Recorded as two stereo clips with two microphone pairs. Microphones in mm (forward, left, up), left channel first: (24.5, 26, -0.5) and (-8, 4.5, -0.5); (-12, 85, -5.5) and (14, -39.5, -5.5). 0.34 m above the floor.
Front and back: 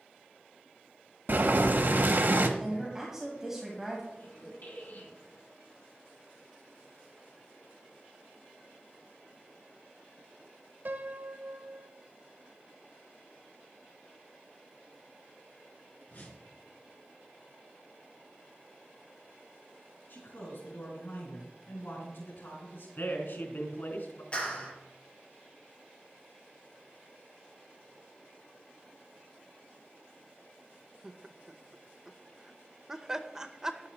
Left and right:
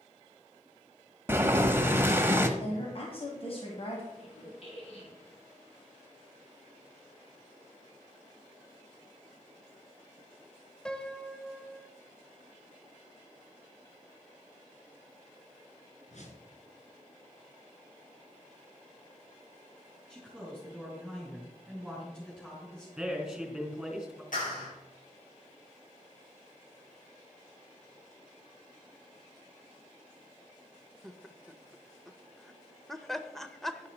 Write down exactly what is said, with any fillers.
And her acts of disregard She closed the door behind her and walked to the top of the stairs. There she had been placed.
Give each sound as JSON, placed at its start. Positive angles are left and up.
{"t": 1.3, "sound": "boiling", "azimuth_deg": -150, "distance_m": 1.2}
{"t": 2.6, "sound": "a woman speaking", "azimuth_deg": 135, "distance_m": 2.5}
{"t": 4.1, "sound": "a squeak", "azimuth_deg": 65, "distance_m": 2.5}
{"t": 10.8, "sound": "a piano", "azimuth_deg": 180, "distance_m": 0.6}
{"t": 16.1, "sound": "a whoosh", "azimuth_deg": 75, "distance_m": 2.5}
{"t": 20.1, "sound": "a man speaking", "azimuth_deg": 15, "distance_m": 4.0}
{"t": 23.0, "sound": "a man speaking", "azimuth_deg": 10, "distance_m": 4.0}
{"t": 24.3, "sound": "a clap", "azimuth_deg": 90, "distance_m": 6.0}
{"t": 31.0, "sound": "laughter", "azimuth_deg": 175, "distance_m": 0.8}